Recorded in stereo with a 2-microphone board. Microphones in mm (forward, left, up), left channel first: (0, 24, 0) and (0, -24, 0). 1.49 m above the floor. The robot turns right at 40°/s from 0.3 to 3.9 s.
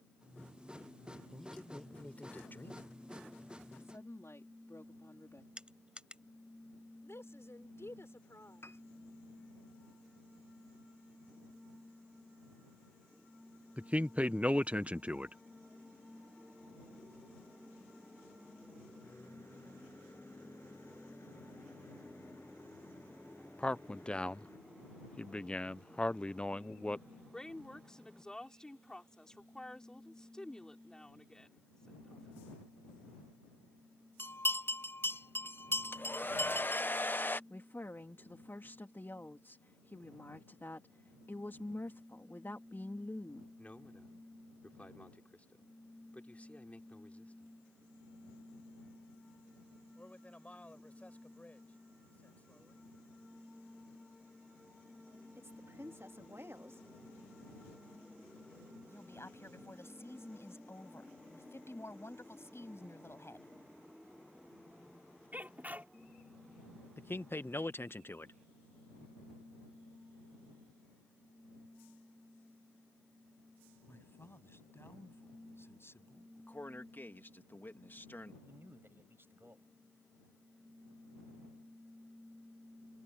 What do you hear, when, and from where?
1.3 s a man speaking: 5° right; by 2.8 s 55° left
3.8 s a woman speaking: 85° left
5.6 s crushing: 25° right (ahead or behind)
7.0 s a woman speaking: 65° left (ahead or behind)
8.6 s a piano: 60° left (ahead or behind)
13.8 s a man speaking: 30° right (ahead or behind)
19.0 s a microwave: 80° left
23.6 s a man speaking: 20° left (ahead or behind)
27.3 s a woman speaking: 15° left (ahead or behind)
34.2 s a bell: 60° left (ahead or behind)
35.9 s a hair dryer: 45° left (ahead or behind)
37.5 s a woman speaking: 50° left (ahead or behind)
43.6 s a man speaking: 30° left (ahead or behind)
50.0 s a man speaking: 30° left (ahead or behind)
55.4 s a woman speaking: 65° right (ahead or behind)
58.8 s a woman speaking: 65° left (ahead or behind)
65.3 s a sneeze: 40° right (ahead or behind)
67.0 s a man speaking: 50° left (ahead or behind)
73.9 s a man speaking: 60° left (ahead or behind)
76.4 s a man speaking: 45° left (ahead or behind)
78.4 s a man speaking: 55° right (ahead or behind)